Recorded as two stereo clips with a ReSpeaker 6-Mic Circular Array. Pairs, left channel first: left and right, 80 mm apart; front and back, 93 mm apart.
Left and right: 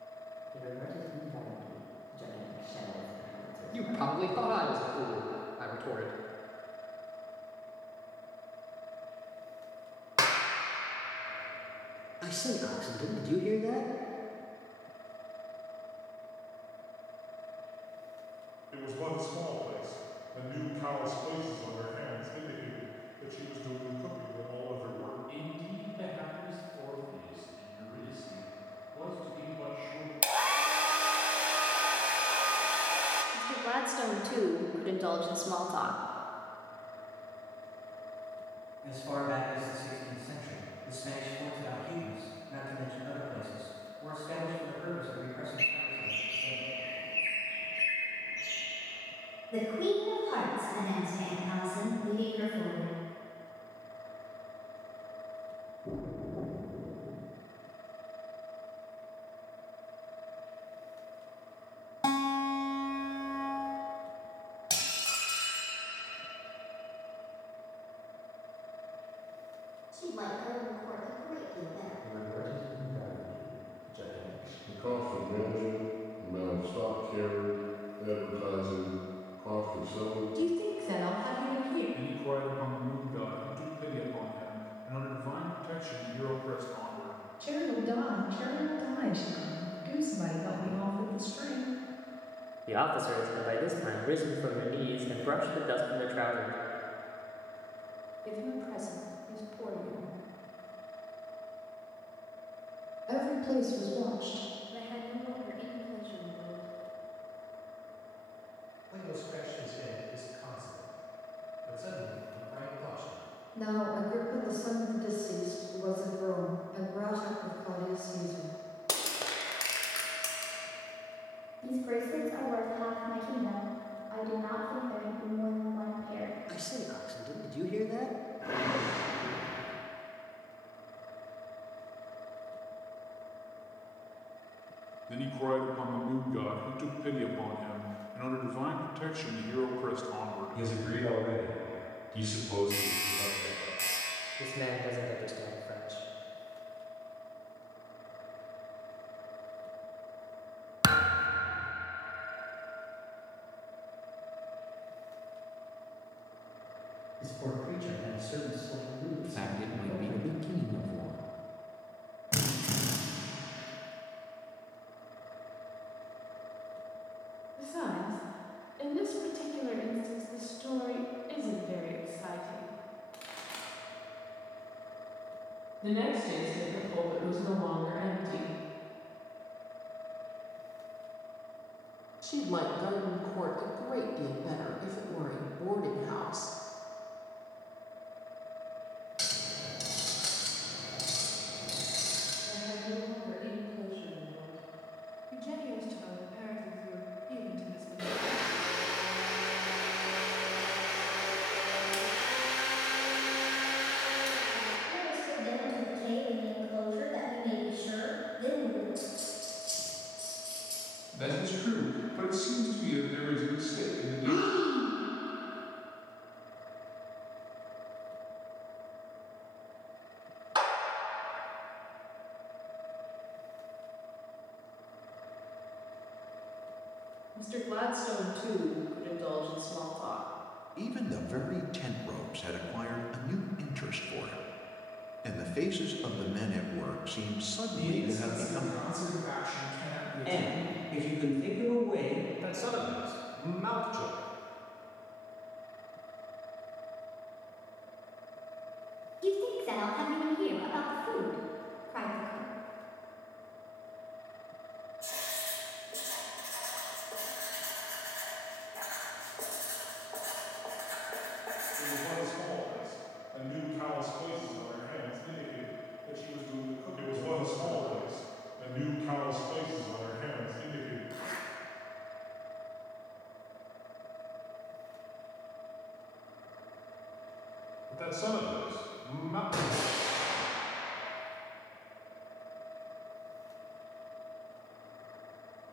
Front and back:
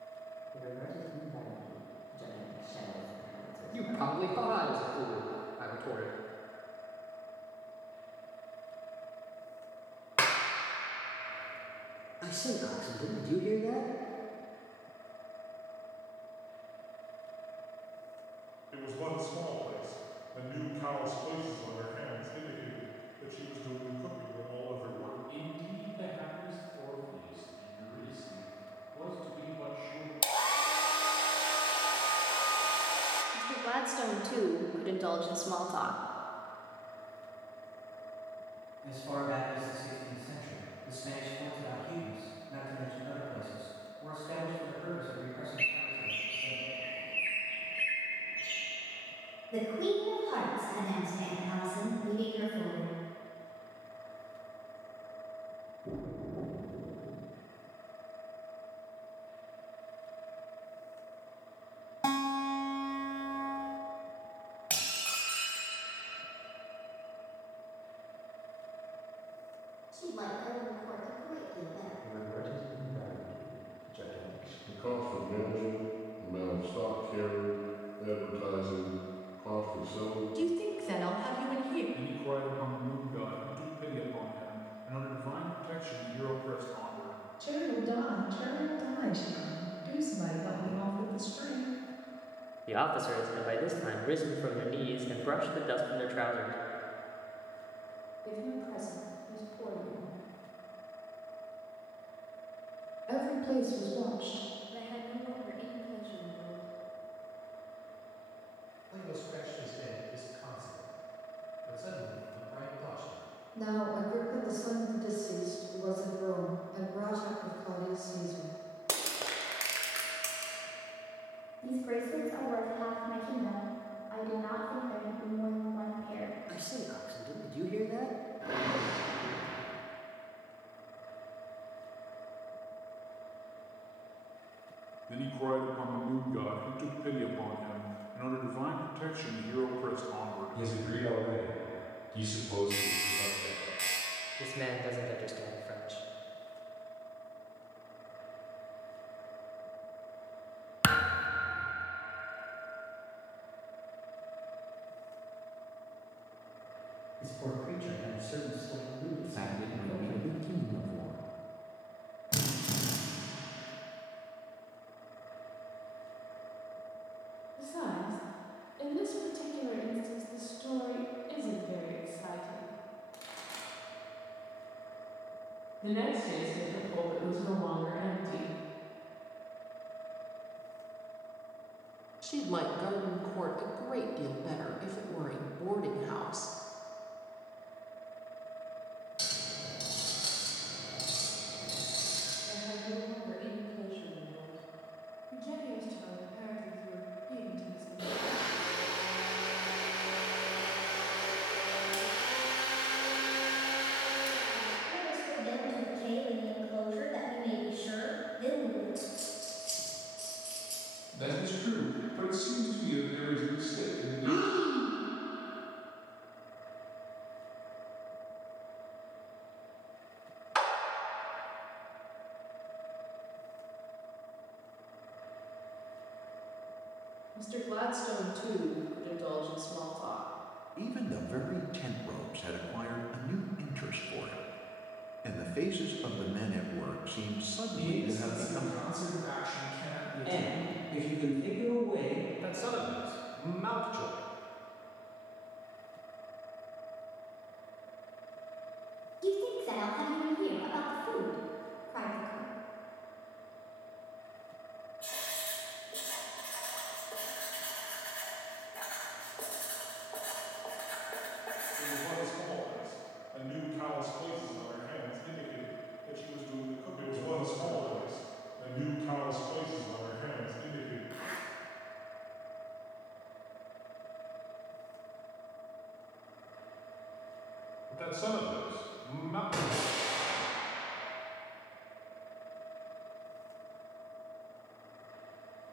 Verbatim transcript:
You probably thought I was a fool, I retorted. I say, Oxenden, did you hear that? It was but a small place, and new callous places on her hands indicated that she was doing the cooking and all other work. Indeed, the happiest Orpheus in Eurydice was to be but short. Mister Gladstone, too, could indulge in small talk. As far back as the sixteenth century, the Spanish forts at Algeciras, not to mention other places, were established for the purpose of repressing piracy. The Queen of Hearts, announced Aunt Allison, leading her forward. She might go to court a great deal better. The cost of managing, amount of stock carried, advertising, cost of selling. Do you think that I'll have you in here? And you cried upon the moon god and took pity upon him, and under divine protection the hero pressed onward. Turn will die, turn will die, John. Do somebody help me off with the string. The officers had by this time risen from their knees and brushed the dust from their trousers. Give him a present. He's poor you. Every place was watched. They had no longer any pleasure in the world. Plato scratched his head disconsolate, but suddenly a bright thought. Now Agrippa, the son of the deceased, was at Rome and brought up with Claudius Caesar. These bracelets are worth half my kingdom. I do not think there can be more than one pair. I say, Oxenden, did you hear that? Then he cried upon the moon god, who took pity upon him, and under divine protection the hero pressed onward. He has agreed already. Do you suppose he will give up that? This man doesn't understand French. This poor creature had a certain sort of mood. In fact, it might be the beginning of war. Besides, in this particular instance, the story isn't very exciting. The next instant, the pulpit was no longer empty. She'd like Garden Court a great deal better if it were a boarding house. I have no longer any pleasure in the world. Eugenia's child apparently through healing to this man. Let us go down to the cave in the enclosure that we may be sure. Then we will. That is true, but it seems to me that there is a mistake in the Mister Gladstone, too, could indulge in small talk. Even the very tent ropes had acquired a new interest for him, and the faces of the men at work seemed suddenly to have become concerted action cannot be attained. And if you can figure a way, that son of his, Mountjoy. Do you think that I'll have you in here about the food? Cried the cook. Callous places on her hands indicated that she was doing the cooking. It was but a small place, and new callous places on her hands indicated. But that son of his, Mountjoy.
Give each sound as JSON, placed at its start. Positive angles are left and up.
{"t": 0.5, "sound": "a man speaking", "azimuth_deg": 35, "distance_m": 1.4}
{"t": 3.7, "sound": "a man speaking", "azimuth_deg": -160, "distance_m": 0.8}
{"t": 10.2, "sound": "a clap", "azimuth_deg": -65, "distance_m": 1.2}
{"t": 12.2, "sound": "a man speaking", "azimuth_deg": 10, "distance_m": 0.8}
{"t": 18.7, "sound": "a man speaking", "azimuth_deg": -130, "distance_m": 1.9}
{"t": 25.3, "sound": "a man speaking", "azimuth_deg": -165, "distance_m": 3.0}
{"t": 30.2, "sound": "a hair dryer", "azimuth_deg": -20, "distance_m": 0.5}
{"t": 33.3, "sound": "a woman speaking", "azimuth_deg": -125, "distance_m": 0.7}
{"t": 38.8, "sound": "a man speaking", "azimuth_deg": -145, "distance_m": 3.0}
{"t": 45.6, "sound": "a bird", "azimuth_deg": 65, "distance_m": 0.9}
{"t": 49.5, "sound": "a woman speaking", "azimuth_deg": 140, "distance_m": 2.5}
{"t": 55.9, "sound": "a splash", "azimuth_deg": 175, "distance_m": 3.0}
{"t": 62.0, "sound": "a guitar", "azimuth_deg": 50, "distance_m": 0.8}
{"t": 64.7, "sound": "dishes clattering", "azimuth_deg": 75, "distance_m": 1.7}
{"t": 69.9, "sound": "a woman speaking", "azimuth_deg": 40, "distance_m": 2.0}
{"t": 72.0, "sound": "a man speaking", "azimuth_deg": -105, "distance_m": 2.0}
{"t": 74.7, "sound": "a man speaking", "azimuth_deg": -80, "distance_m": 1.8}
{"t": 80.3, "sound": "a woman speaking", "azimuth_deg": -90, "distance_m": 1.4}
{"t": 81.9, "sound": "a man speaking", "azimuth_deg": 125, "distance_m": 1.4}
{"t": 87.4, "sound": "a woman speaking", "azimuth_deg": -160, "distance_m": 1.9}
{"t": 92.7, "sound": "a man speaking", "azimuth_deg": -75, "distance_m": 0.9}
{"t": 98.2, "sound": "a woman speaking", "azimuth_deg": -5, "distance_m": 1.7}
{"t": 103.1, "sound": "a woman speaking", "azimuth_deg": -115, "distance_m": 1.8}
{"t": 104.7, "sound": "a woman speaking", "azimuth_deg": -135, "distance_m": 1.2}
{"t": 108.9, "sound": "a man speaking", "azimuth_deg": -145, "distance_m": 3.0}
{"t": 113.5, "sound": "a woman speaking", "azimuth_deg": 155, "distance_m": 1.7}
{"t": 118.9, "sound": "crushing", "azimuth_deg": 125, "distance_m": 0.9}
{"t": 121.6, "sound": "a woman speaking", "azimuth_deg": -60, "distance_m": 2.5}
{"t": 126.5, "sound": "a man speaking", "azimuth_deg": 155, "distance_m": 0.7}
{"t": 128.4, "sound": "a whoosh", "azimuth_deg": 140, "distance_m": 0.6}
{"t": 135.1, "sound": "a man speaking", "azimuth_deg": 170, "distance_m": 0.9}
{"t": 140.6, "sound": "a man speaking", "azimuth_deg": 170, "distance_m": 1.9}
{"t": 142.7, "sound": "a doorbell", "azimuth_deg": 75, "distance_m": 1.4}
{"t": 144.4, "sound": "a man speaking", "azimuth_deg": 95, "distance_m": 1.1}
{"t": 150.8, "sound": "a thud", "azimuth_deg": -65, "distance_m": 0.6}
{"t": 157.2, "sound": "a man speaking", "azimuth_deg": 65, "distance_m": 1.6}
{"t": 159.2, "sound": "a man speaking", "azimuth_deg": 180, "distance_m": 1.0}
{"t": 162.3, "sound": "a drill", "azimuth_deg": -30, "distance_m": 0.8}
{"t": 167.6, "sound": "a woman speaking", "azimuth_deg": 15, "distance_m": 1.6}
{"t": 173.1, "sound": "a pop", "azimuth_deg": 20, "distance_m": 1.2}
{"t": 175.8, "sound": "a woman speaking", "azimuth_deg": -120, "distance_m": 2.5}
{"t": 182.2, "sound": "a woman speaking", "azimuth_deg": 85, "distance_m": 1.0}
{"t": 189.2, "sound": "a clink", "azimuth_deg": 0, "distance_m": 1.5}
{"t": 192.4, "sound": "a woman speaking", "azimuth_deg": -85, "distance_m": 3.0}
{"t": 195.3, "sound": "a woman speaking", "azimuth_deg": 10, "distance_m": 1.1}
{"t": 198.0, "sound": "a blender", "azimuth_deg": 5, "distance_m": 1.3}
{"t": 204.9, "sound": "a woman speaking", "azimuth_deg": -100, "distance_m": 3.0}
{"t": 208.9, "sound": "a dropped coin", "azimuth_deg": -95, "distance_m": 2.5}
{"t": 211.1, "sound": "a man speaking", "azimuth_deg": -175, "distance_m": 2.5}
{"t": 214.2, "sound": "breathing", "azimuth_deg": 120, "distance_m": 2.0}
{"t": 220.6, "sound": "a clap", "azimuth_deg": -85, "distance_m": 3.0}
{"t": 227.3, "sound": "a woman speaking", "azimuth_deg": -155, "distance_m": 1.6}
{"t": 230.8, "sound": "a man speaking", "azimuth_deg": 180, "distance_m": 0.7}
{"t": 237.7, "sound": "a man speaking", "azimuth_deg": 140, "distance_m": 3.0}
{"t": 240.2, "sound": "a woman speaking", "azimuth_deg": 180, "distance_m": 2.5}
{"t": 242.3, "sound": "a man speaking", "azimuth_deg": -125, "distance_m": 1.2}
{"t": 249.2, "sound": "a woman speaking", "azimuth_deg": 20, "distance_m": 1.4}
{"t": 255.0, "sound": "writing", "azimuth_deg": -65, "distance_m": 1.1}
{"t": 261.8, "sound": "a man speaking", "azimuth_deg": 125, "distance_m": 2.5}
{"t": 267.0, "sound": "a man speaking", "azimuth_deg": -15, "distance_m": 2.5}
{"t": 271.1, "sound": "a zipper", "azimuth_deg": 110, "distance_m": 1.2}
{"t": 277.9, "sound": "a man speaking", "azimuth_deg": 60, "distance_m": 1.7}
{"t": 279.5, "sound": "an explosion", "azimuth_deg": 100, "distance_m": 2.0}